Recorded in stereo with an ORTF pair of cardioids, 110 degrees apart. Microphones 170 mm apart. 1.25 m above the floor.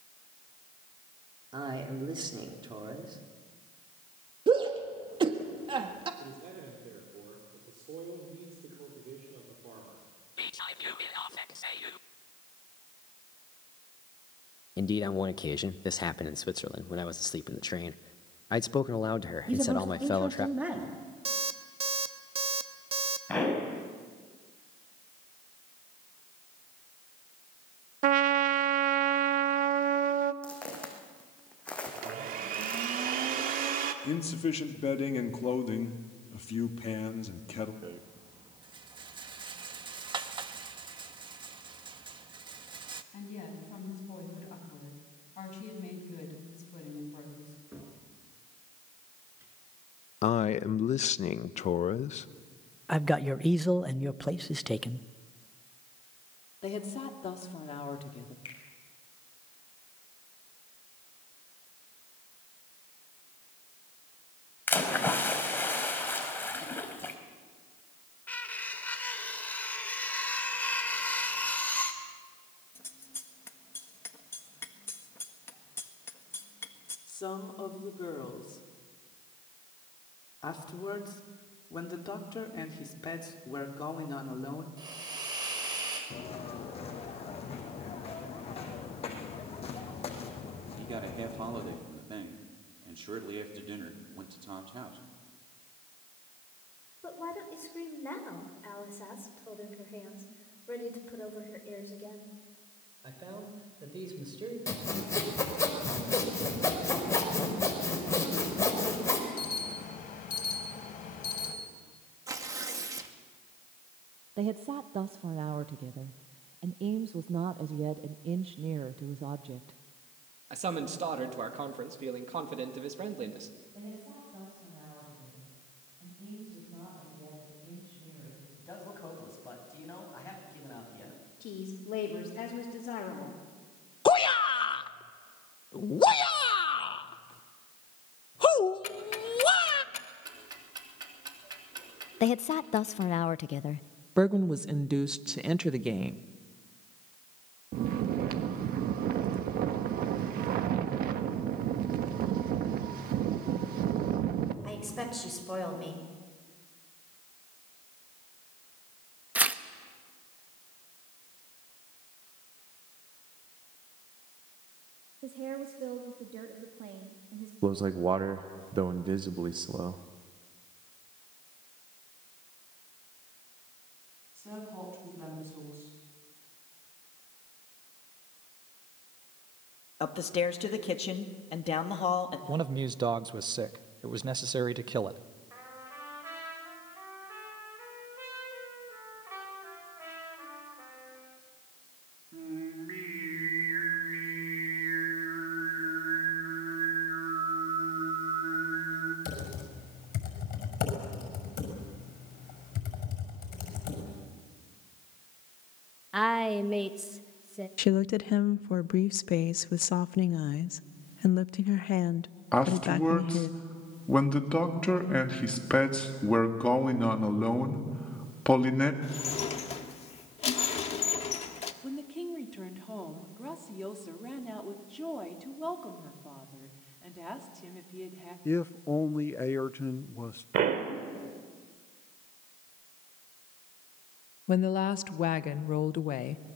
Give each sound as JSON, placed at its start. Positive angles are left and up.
{"t": 1.5, "sound": "a man speaking", "azimuth_deg": -30, "distance_m": 3.5}
{"t": 4.5, "sound": "a shout", "azimuth_deg": -30, "distance_m": 1.8}
{"t": 6.2, "sound": "a man speaking", "azimuth_deg": -65, "distance_m": 4.0}
{"t": 10.4, "sound": "whispering", "azimuth_deg": 25, "distance_m": 0.6}
{"t": 14.8, "sound": "a man speaking", "azimuth_deg": 25, "distance_m": 0.7}
{"t": 19.5, "sound": "a man speaking", "azimuth_deg": -10, "distance_m": 2.5}
{"t": 21.2, "sound": "an alarm clock", "azimuth_deg": -40, "distance_m": 1.2}
{"t": 23.3, "sound": "a pop", "azimuth_deg": 10, "distance_m": 7.5}
{"t": 28.0, "sound": "a trumpet", "azimuth_deg": -60, "distance_m": 0.9}
{"t": 30.4, "sound": "footsteps", "azimuth_deg": 10, "distance_m": 4.0}
{"t": 31.9, "sound": "a blender", "azimuth_deg": -65, "distance_m": 2.0}
{"t": 34.0, "sound": "a man speaking", "azimuth_deg": 40, "distance_m": 1.8}
{"t": 37.8, "sound": "a rattle", "azimuth_deg": -30, "distance_m": 1.3}
{"t": 43.1, "sound": "a woman speaking", "azimuth_deg": 45, "distance_m": 8.0}
{"t": 47.7, "sound": "a cupboard door", "azimuth_deg": -15, "distance_m": 6.5}
{"t": 50.2, "sound": "a man speaking", "azimuth_deg": 50, "distance_m": 0.6}
{"t": 52.9, "sound": "a man speaking", "azimuth_deg": 0, "distance_m": 0.8}
{"t": 56.6, "sound": "a woman speaking", "azimuth_deg": 40, "distance_m": 2.5}
{"t": 58.5, "sound": "a finger snap", "azimuth_deg": 35, "distance_m": 6.5}
{"t": 64.7, "sound": "a splash", "azimuth_deg": 15, "distance_m": 4.0}
{"t": 68.3, "sound": "cutlery clinking", "azimuth_deg": 10, "distance_m": 2.5}
{"t": 72.8, "sound": "scissors", "azimuth_deg": 15, "distance_m": 1.7}
{"t": 77.1, "sound": "a woman speaking", "azimuth_deg": 30, "distance_m": 3.5}
{"t": 80.4, "sound": "a man speaking", "azimuth_deg": 25, "distance_m": 3.0}
{"t": 84.8, "sound": "a hiss", "azimuth_deg": -25, "distance_m": 6.5}
{"t": 86.1, "sound": "footsteps", "azimuth_deg": 40, "distance_m": 4.0}
{"t": 90.8, "sound": "a man speaking", "azimuth_deg": -35, "distance_m": 3.5}
{"t": 97.0, "sound": "a woman speaking", "azimuth_deg": 15, "distance_m": 4.5}
{"t": 103.0, "sound": "a man speaking", "azimuth_deg": -30, "distance_m": 5.0}
{"t": 104.7, "sound": "sawing", "azimuth_deg": 20, "distance_m": 4.5}
{"t": 109.4, "sound": "an alarm", "azimuth_deg": 55, "distance_m": 4.5}
{"t": 112.3, "sound": "tearing paper", "azimuth_deg": -20, "distance_m": 2.0}
{"t": 114.4, "sound": "a woman speaking", "azimuth_deg": -40, "distance_m": 0.7}
{"t": 120.5, "sound": "a man speaking", "azimuth_deg": -45, "distance_m": 2.5}
{"t": 123.7, "sound": "a woman speaking", "azimuth_deg": -25, "distance_m": 9.5}
{"t": 128.6, "sound": "a man speaking", "azimuth_deg": 20, "distance_m": 10.0}
{"t": 131.4, "sound": "a woman speaking", "azimuth_deg": 65, "distance_m": 3.5}
{"t": 134.1, "sound": "a shout", "azimuth_deg": 30, "distance_m": 0.8}
{"t": 138.8, "sound": "ticking", "azimuth_deg": 50, "distance_m": 1.7}
{"t": 140.2, "sound": "ticking", "azimuth_deg": -30, "distance_m": 3.5}
{"t": 142.2, "sound": "a woman speaking", "azimuth_deg": 45, "distance_m": 0.5}
{"t": 144.2, "sound": "a woman speaking", "azimuth_deg": -5, "distance_m": 0.9}
{"t": 147.7, "sound": "snoring", "azimuth_deg": -70, "distance_m": 1.4}
{"t": 154.6, "sound": "a woman speaking", "azimuth_deg": 0, "distance_m": 6.0}
{"t": 159.3, "sound": "tearing paper", "azimuth_deg": -10, "distance_m": 1.0}
{"t": 165.2, "sound": "a woman speaking", "azimuth_deg": -70, "distance_m": 1.8}
{"t": 167.6, "sound": "a man speaking", "azimuth_deg": -30, "distance_m": 0.8}
{"t": 174.3, "sound": "a woman speaking", "azimuth_deg": -15, "distance_m": 9.0}
{"t": 180.0, "sound": "a man speaking", "azimuth_deg": 40, "distance_m": 2.0}
{"t": 182.5, "sound": "a man speaking", "azimuth_deg": -30, "distance_m": 0.8}
{"t": 185.5, "sound": "a trumpet", "azimuth_deg": -15, "distance_m": 6.5}
{"t": 192.3, "sound": "singing", "azimuth_deg": -40, "distance_m": 3.5}
{"t": 199.2, "sound": "typing on a keyboard", "azimuth_deg": 65, "distance_m": 6.0}
{"t": 206.1, "sound": "a woman speaking", "azimuth_deg": -5, "distance_m": 1.3}
{"t": 207.8, "sound": "a woman speaking", "azimuth_deg": 65, "distance_m": 0.5}
{"t": 212.5, "sound": "a man speaking", "azimuth_deg": 5, "distance_m": 2.5}
{"t": 219.0, "sound": "dishes clattering", "azimuth_deg": 40, "distance_m": 1.7}
{"t": 221.8, "sound": "a woman speaking", "azimuth_deg": 0, "distance_m": 3.5}
{"t": 228.4, "sound": "a man speaking", "azimuth_deg": 15, "distance_m": 0.5}
{"t": 230.5, "sound": "a pop", "azimuth_deg": -65, "distance_m": 2.5}
{"t": 234.5, "sound": "a woman speaking", "azimuth_deg": 60, "distance_m": 0.8}